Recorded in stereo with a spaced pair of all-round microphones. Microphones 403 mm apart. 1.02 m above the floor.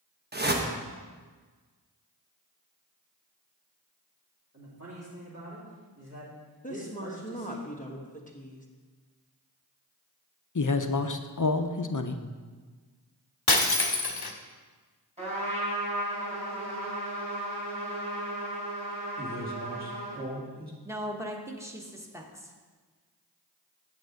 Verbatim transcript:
And the funniest thing about it is that this This must first not be scene, done with a tease. He has lost all his money. He has lost all his No, but I think she suspects.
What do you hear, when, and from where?
0.3 s a whoosh: 25° right (ahead or behind), 0.9 m
4.5 s a man speaking: 40° right (ahead or behind), 3 m
6.6 s a woman speaking: 20° left (ahead or behind), 1.0 m
10.6 s a man speaking: 50° left (ahead or behind), 0.6 m
13.5 s breaking glass: 65° left (ahead or behind), 0.8 m
15.2 s a trumpet: 15° right (ahead or behind), 3 m
19.2 s a man speaking: 25° right (ahead or behind), 1.7 m
20.9 s a woman speaking: 5° right (ahead or behind), 1.0 m